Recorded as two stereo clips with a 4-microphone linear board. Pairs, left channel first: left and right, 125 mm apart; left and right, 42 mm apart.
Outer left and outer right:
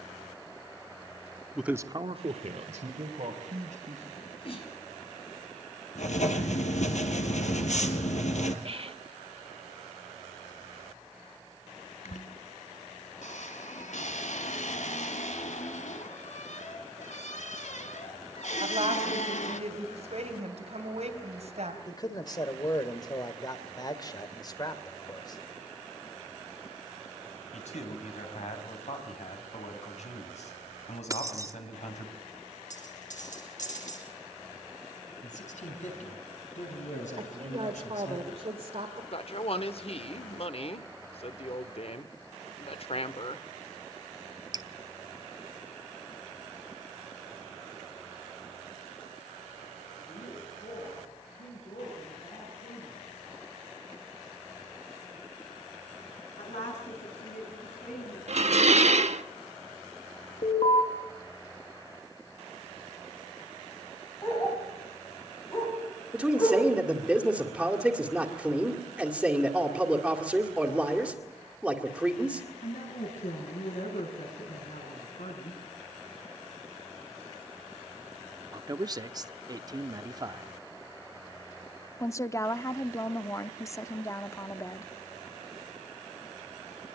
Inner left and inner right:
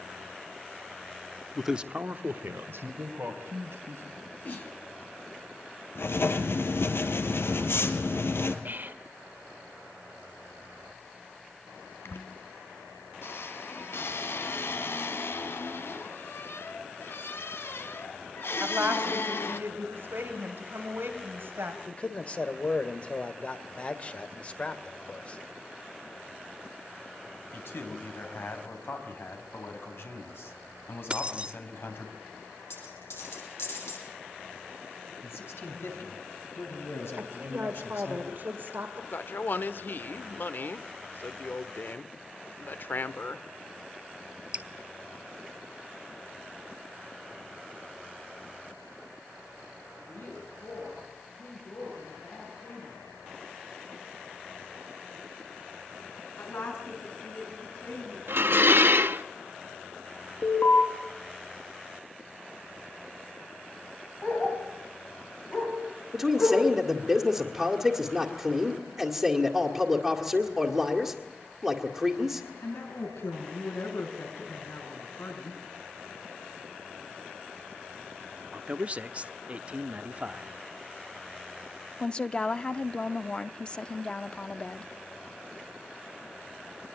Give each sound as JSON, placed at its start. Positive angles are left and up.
{"t": 1.6, "sound": "a man speaking", "side_deg": 0, "distance_m": 0.9}
{"t": 4.2, "sound": "a sneeze", "side_deg": 50, "distance_m": 6.0}
{"t": 6.0, "sound": "writing", "side_deg": 70, "distance_m": 2.0}
{"t": 8.7, "sound": "whispering", "side_deg": -50, "distance_m": 1.7}
{"t": 12.1, "sound": "a squeak", "side_deg": 70, "distance_m": 1.3}
{"t": 18.6, "sound": "a woman speaking", "side_deg": -60, "distance_m": 3.5}
{"t": 21.9, "sound": "a man speaking", "side_deg": 30, "distance_m": 1.7}
{"t": 27.5, "sound": "a man speaking", "side_deg": 65, "distance_m": 4.5}
{"t": 31.1, "sound": "keys jangling", "side_deg": -25, "distance_m": 0.7}
{"t": 32.7, "sound": "a dropped coin", "side_deg": 80, "distance_m": 9.0}
{"t": 35.2, "sound": "a man speaking", "side_deg": 75, "distance_m": 4.5}
{"t": 37.2, "sound": "a woman speaking", "side_deg": -60, "distance_m": 1.9}
{"t": 39.1, "sound": "a man speaking", "side_deg": 50, "distance_m": 1.3}
{"t": 44.5, "sound": "dripping", "side_deg": -35, "distance_m": 1.0}
{"t": 50.0, "sound": "a woman speaking", "side_deg": 65, "distance_m": 8.0}
{"t": 56.4, "sound": "a woman speaking", "side_deg": 80, "distance_m": 5.5}
{"t": 58.3, "sound": "dishes clattering", "side_deg": -60, "distance_m": 0.9}
{"t": 60.4, "sound": "an alarm", "side_deg": 60, "distance_m": 4.5}
{"t": 64.2, "sound": "a dog barking", "side_deg": 25, "distance_m": 7.5}
{"t": 66.1, "sound": "a man speaking", "side_deg": -5, "distance_m": 2.0}
{"t": 72.6, "sound": "a woman speaking", "side_deg": 75, "distance_m": 6.5}
{"t": 78.5, "sound": "a man speaking", "side_deg": -30, "distance_m": 0.8}
{"t": 82.0, "sound": "a woman speaking", "side_deg": 25, "distance_m": 0.7}